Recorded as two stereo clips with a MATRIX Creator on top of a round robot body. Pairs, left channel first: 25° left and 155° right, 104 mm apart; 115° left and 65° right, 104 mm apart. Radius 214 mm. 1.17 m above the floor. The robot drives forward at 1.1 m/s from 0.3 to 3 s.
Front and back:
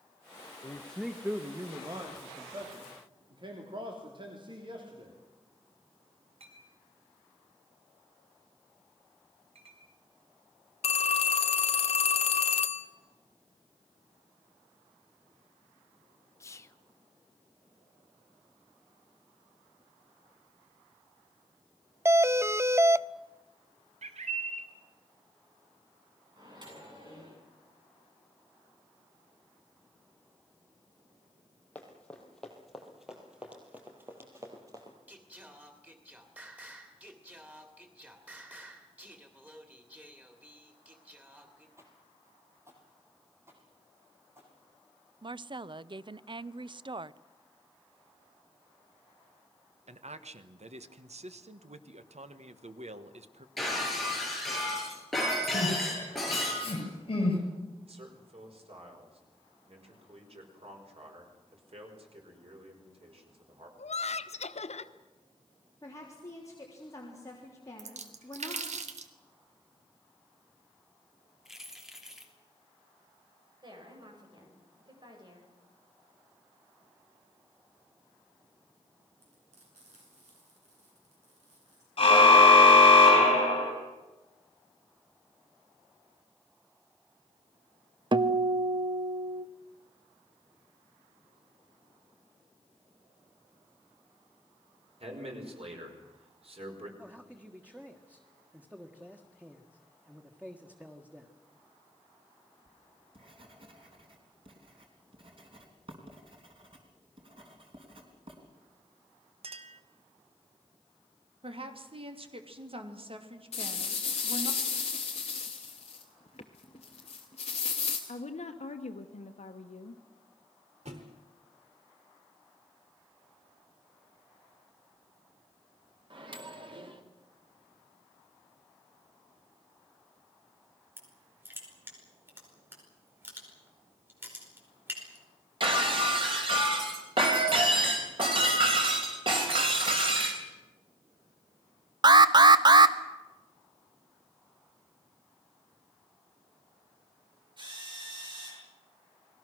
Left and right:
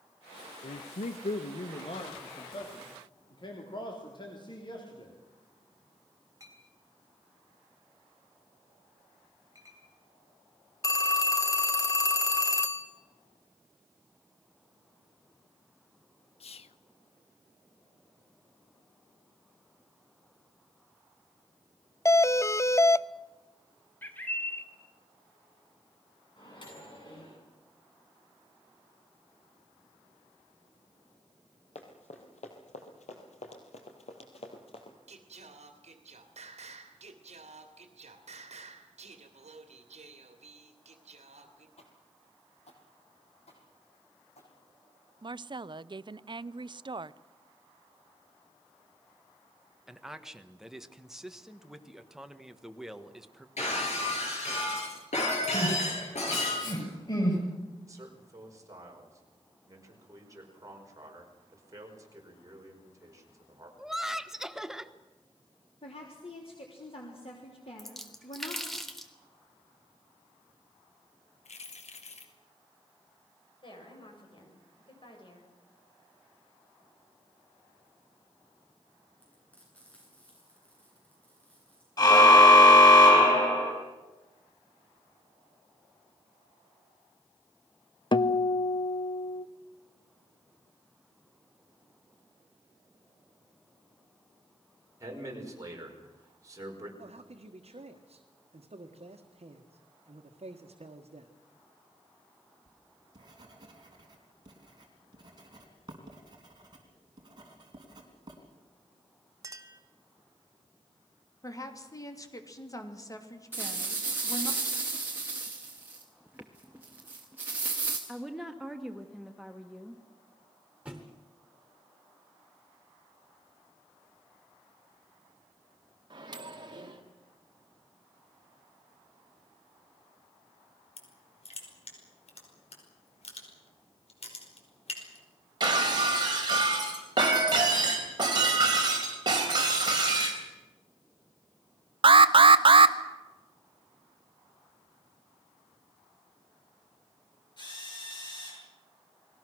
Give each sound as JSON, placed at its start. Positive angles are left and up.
{"t": 0.6, "sound": "a man speaking", "azimuth_deg": 90, "distance_m": 1.0}
{"t": 6.4, "sound": "a clink", "azimuth_deg": -125, "distance_m": 4.0}
{"t": 10.8, "sound": "a phone ringing", "azimuth_deg": 50, "distance_m": 0.7}
{"t": 16.4, "sound": "whispering", "azimuth_deg": 85, "distance_m": 0.8}
{"t": 22.1, "sound": "a doorbell", "azimuth_deg": 155, "distance_m": 0.7}
{"t": 24.0, "sound": "a bird", "azimuth_deg": -175, "distance_m": 1.0}
{"t": 26.4, "sound": "a microwave", "azimuth_deg": 155, "distance_m": 9.5}
{"t": 31.8, "sound": "running footsteps", "azimuth_deg": 100, "distance_m": 3.0}
{"t": 35.1, "sound": "singing", "azimuth_deg": -80, "distance_m": 2.0}
{"t": 41.8, "sound": "footsteps", "azimuth_deg": 135, "distance_m": 2.5}
{"t": 45.2, "sound": "a woman speaking", "azimuth_deg": -115, "distance_m": 0.6}
{"t": 49.9, "sound": "a man speaking", "azimuth_deg": -155, "distance_m": 1.6}
{"t": 53.6, "sound": "breaking glass", "azimuth_deg": 110, "distance_m": 10.0}
{"t": 55.5, "sound": "crying", "azimuth_deg": 65, "distance_m": 7.0}
{"t": 57.9, "sound": "a man speaking", "azimuth_deg": -125, "distance_m": 5.0}
{"t": 63.8, "sound": "laughter", "azimuth_deg": 20, "distance_m": 1.4}
{"t": 65.8, "sound": "a woman speaking", "azimuth_deg": 85, "distance_m": 3.5}
{"t": 67.8, "sound": "a splash", "azimuth_deg": -160, "distance_m": 1.3}
{"t": 71.5, "sound": "keys jangling", "azimuth_deg": 115, "distance_m": 3.0}
{"t": 73.6, "sound": "a woman speaking", "azimuth_deg": 155, "distance_m": 6.5}
{"t": 79.2, "sound": "frying", "azimuth_deg": -170, "distance_m": 10.0}
{"t": 82.0, "sound": "a car horn", "azimuth_deg": 60, "distance_m": 6.0}
{"t": 88.1, "sound": "a guitar", "azimuth_deg": 155, "distance_m": 0.8}
{"t": 95.0, "sound": "a man speaking", "azimuth_deg": -125, "distance_m": 5.0}
{"t": 97.0, "sound": "a man speaking", "azimuth_deg": -80, "distance_m": 1.6}
{"t": 102.7, "sound": "writing", "azimuth_deg": -115, "distance_m": 3.5}
{"t": 109.4, "sound": "a clink", "azimuth_deg": -130, "distance_m": 0.9}
{"t": 111.4, "sound": "a woman speaking", "azimuth_deg": 170, "distance_m": 3.0}
{"t": 113.5, "sound": "a rattle", "azimuth_deg": 5, "distance_m": 0.6}
{"t": 118.1, "sound": "a woman speaking", "azimuth_deg": 20, "distance_m": 1.2}
{"t": 120.8, "sound": "a thud", "azimuth_deg": -145, "distance_m": 0.9}
{"t": 126.1, "sound": "a microwave", "azimuth_deg": -115, "distance_m": 2.5}
{"t": 131.0, "sound": "crushing", "azimuth_deg": 130, "distance_m": 5.0}
{"t": 135.6, "sound": "breaking glass", "azimuth_deg": -115, "distance_m": 3.5}
{"t": 142.0, "sound": "an alarm", "azimuth_deg": -105, "distance_m": 0.7}
{"t": 147.6, "sound": "a drill", "azimuth_deg": 160, "distance_m": 9.5}